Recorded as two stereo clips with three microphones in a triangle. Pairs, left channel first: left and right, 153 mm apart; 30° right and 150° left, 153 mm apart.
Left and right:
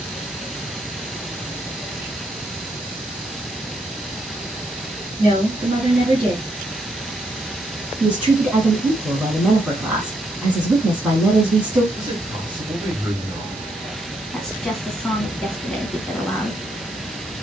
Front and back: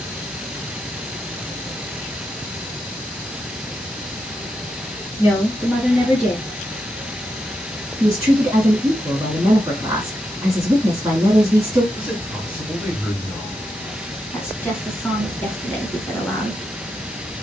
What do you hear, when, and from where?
5.2 s a woman speaking: 125° right, 2 m
8.0 s a woman speaking: 160° right, 1.8 m
11.9 s a man speaking: 130° right, 2 m
14.3 s a woman speaking: 15° left, 1.4 m